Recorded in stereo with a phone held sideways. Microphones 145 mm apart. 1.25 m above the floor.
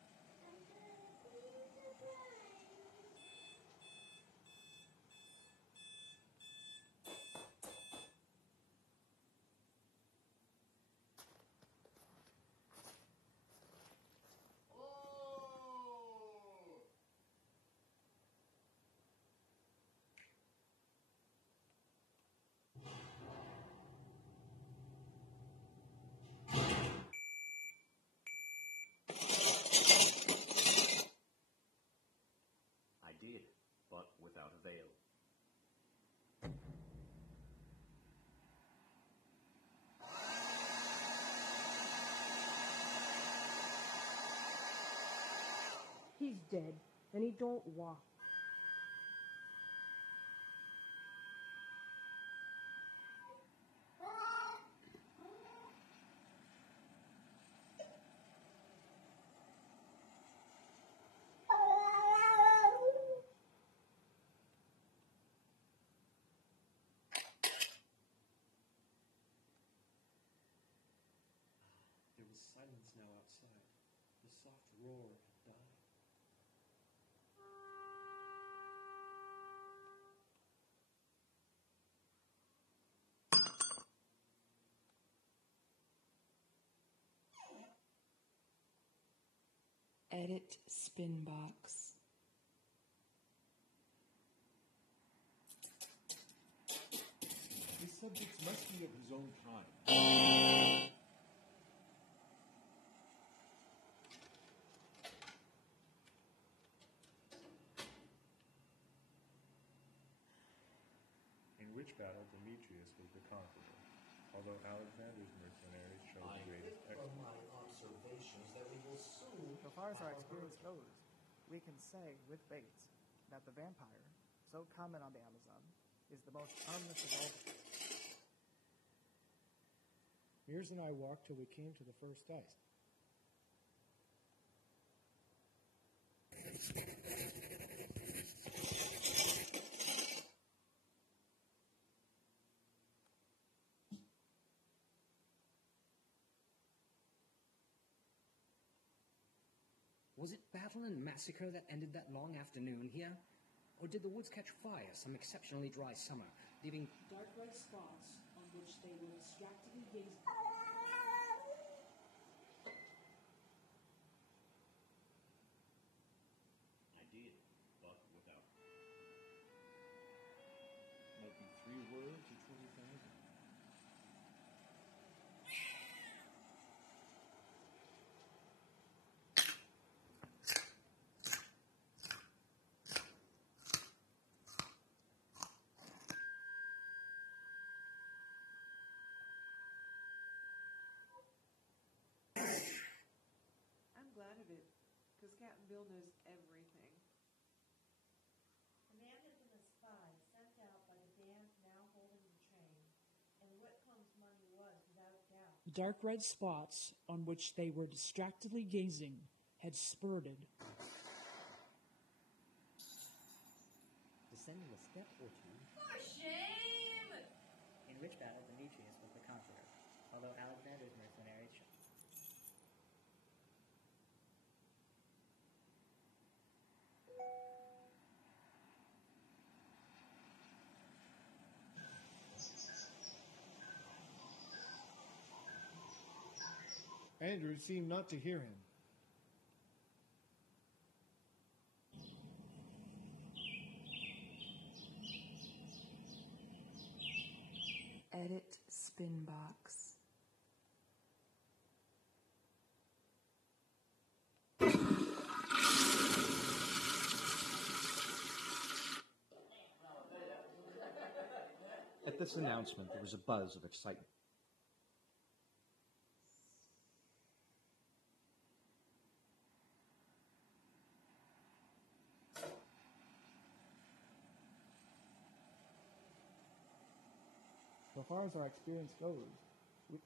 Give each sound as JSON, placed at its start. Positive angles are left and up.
{"t": 0.4, "sound": "singing", "side_deg": -65, "distance_m": 2.5}
{"t": 3.2, "sound": "an alarm clock", "side_deg": 35, "distance_m": 3.5}
{"t": 7.0, "sound": "running footsteps", "side_deg": 5, "distance_m": 5.0}
{"t": 11.2, "sound": "footsteps", "side_deg": -10, "distance_m": 2.0}
{"t": 14.7, "sound": "a shout", "side_deg": 5, "distance_m": 10.0}
{"t": 20.2, "sound": "a finger snap", "side_deg": 45, "distance_m": 7.0}
{"t": 22.8, "sound": "a door slam", "side_deg": 45, "distance_m": 3.5}
{"t": 27.1, "sound": "a ringtone", "side_deg": 10, "distance_m": 1.0}
{"t": 29.1, "sound": "dishes clattering", "side_deg": 45, "distance_m": 0.5}
{"t": 33.0, "sound": "a man speaking", "side_deg": -25, "distance_m": 1.8}
{"t": 36.4, "sound": "an explosion", "side_deg": -15, "distance_m": 0.6}
{"t": 40.0, "sound": "a hair dryer", "side_deg": -25, "distance_m": 2.0}
{"t": 46.2, "sound": "a woman speaking", "side_deg": 10, "distance_m": 0.6}
{"t": 48.2, "sound": "a flute", "side_deg": 25, "distance_m": 8.5}
{"t": 54.0, "sound": "a cat meowing", "side_deg": 25, "distance_m": 1.2}
{"t": 57.8, "sound": "a cowbell", "side_deg": 70, "distance_m": 2.5}
{"t": 61.5, "sound": "a scream", "side_deg": -55, "distance_m": 0.7}
{"t": 67.1, "sound": "a camera shutter", "side_deg": -75, "distance_m": 1.6}
{"t": 71.6, "sound": "a man speaking", "side_deg": 85, "distance_m": 2.5}
{"t": 77.4, "sound": "a trumpet", "side_deg": 30, "distance_m": 2.0}
{"t": 83.3, "sound": "breaking glass", "side_deg": -15, "distance_m": 0.5}
{"t": 87.3, "sound": "a cupboard door", "side_deg": -45, "distance_m": 7.0}
{"t": 90.1, "sound": "a woman speaking", "side_deg": -50, "distance_m": 1.2}
{"t": 95.5, "sound": "tape being pulled", "side_deg": -45, "distance_m": 5.5}
{"t": 97.8, "sound": "a man speaking", "side_deg": -50, "distance_m": 2.0}
{"t": 99.9, "sound": "a buzzer", "side_deg": 60, "distance_m": 0.7}
{"t": 104.0, "sound": "a dropped coin", "side_deg": 0, "distance_m": 1.1}
{"t": 110.3, "sound": "whispering", "side_deg": 15, "distance_m": 10.0}
{"t": 111.6, "sound": "a man speaking", "side_deg": -80, "distance_m": 1.7}
{"t": 116.2, "sound": "a man speaking", "side_deg": -45, "distance_m": 6.5}
{"t": 119.6, "sound": "a man speaking", "side_deg": -15, "distance_m": 0.9}
{"t": 126.4, "sound": "dishes clattering", "side_deg": 60, "distance_m": 1.8}
{"t": 130.5, "sound": "a man speaking", "side_deg": -70, "distance_m": 0.8}
{"t": 136.3, "sound": "writing", "side_deg": -85, "distance_m": 0.6}
{"t": 138.5, "sound": "dishes clattering", "side_deg": -50, "distance_m": 1.3}
{"t": 143.9, "sound": "a snare drum", "side_deg": 35, "distance_m": 1.1}
{"t": 150.2, "sound": "a man speaking", "side_deg": 85, "distance_m": 0.9}
{"t": 157.0, "sound": "a woman speaking", "side_deg": 45, "distance_m": 3.0}
{"t": 160.3, "sound": "a scream", "side_deg": 50, "distance_m": 1.2}
{"t": 162.7, "sound": "a piano", "side_deg": -35, "distance_m": 1.6}
{"t": 166.9, "sound": "a man speaking", "side_deg": -70, "distance_m": 2.0}
{"t": 168.6, "sound": "a violin", "side_deg": 5, "distance_m": 3.0}
{"t": 171.2, "sound": "a man speaking", "side_deg": -55, "distance_m": 1.4}
{"t": 175.4, "sound": "a baby crying", "side_deg": 55, "distance_m": 2.5}
{"t": 179.4, "sound": "chewing", "side_deg": -20, "distance_m": 0.9}
{"t": 186.1, "sound": "a flute", "side_deg": -30, "distance_m": 1.5}
{"t": 192.4, "sound": "a gunshot", "side_deg": 70, "distance_m": 0.9}
{"t": 193.9, "sound": "a woman speaking", "side_deg": 10, "distance_m": 2.5}
{"t": 198.9, "sound": "a woman speaking", "side_deg": 60, "distance_m": 7.0}
{"t": 205.7, "sound": "a woman speaking", "side_deg": -55, "distance_m": 0.5}
{"t": 210.6, "sound": "an explosion", "side_deg": 25, "distance_m": 1.4}
{"t": 212.8, "sound": "a bell", "side_deg": 10, "distance_m": 10.0}
{"t": 214.3, "sound": "a man speaking", "side_deg": -50, "distance_m": 1.2}
{"t": 215.8, "sound": "a shout", "side_deg": -15, "distance_m": 8.0}
{"t": 217.9, "sound": "a man speaking", "side_deg": -80, "distance_m": 2.0}
{"t": 221.7, "sound": "keys jangling", "side_deg": -50, "distance_m": 1.1}
{"t": 227.1, "sound": "a ringtone", "side_deg": -75, "distance_m": 3.5}
{"t": 231.8, "sound": "a bird", "side_deg": 50, "distance_m": 1.1}
{"t": 237.2, "sound": "a man speaking", "side_deg": 65, "distance_m": 0.9}
{"t": 241.9, "sound": "a bird", "side_deg": -60, "distance_m": 1.4}
{"t": 248.1, "sound": "a woman speaking", "side_deg": -20, "distance_m": 1.3}
{"t": 254.6, "sound": "a toilet flushing", "side_deg": 0, "distance_m": 0.8}
{"t": 259.3, "sound": "laughter", "side_deg": 35, "distance_m": 6.5}
{"t": 262.1, "sound": "a man speaking", "side_deg": -35, "distance_m": 0.7}
{"t": 266.2, "sound": "whispering", "side_deg": -80, "distance_m": 1.2}
{"t": 272.4, "sound": "a door slam", "side_deg": 0, "distance_m": 4.5}
{"t": 277.9, "sound": "a man speaking", "side_deg": -55, "distance_m": 0.6}